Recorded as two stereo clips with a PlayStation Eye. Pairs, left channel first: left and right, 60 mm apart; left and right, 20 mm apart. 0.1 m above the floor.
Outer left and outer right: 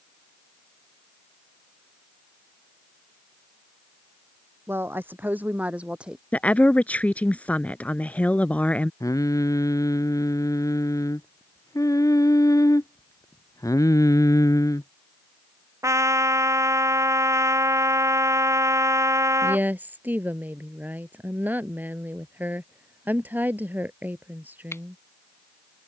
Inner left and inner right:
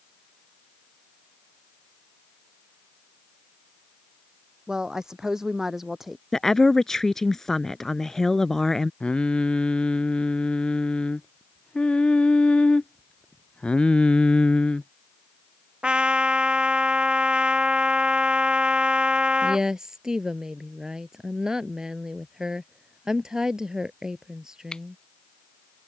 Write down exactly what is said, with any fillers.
Well, I suppose we might as well take the ever-retreating summit on the hill of our em- hmm. Hmm. Hmm. Yes, Steva may be right. I'm not manly with her. I'm tied to her apron string.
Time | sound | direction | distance
4.7 | a woman speaking | 40° right (ahead or behind) | ?
6.3 | a woman speaking | 25° left (ahead or behind) | ?
9.0 | singing | 75° left (ahead or behind) | ?
15.8 | a trumpet | 60° right (ahead or behind) | ?
19.4 | a woman speaking | 30° right (ahead or behind) | ?
24.7 | a finger snap | 50° left (ahead or behind) | ?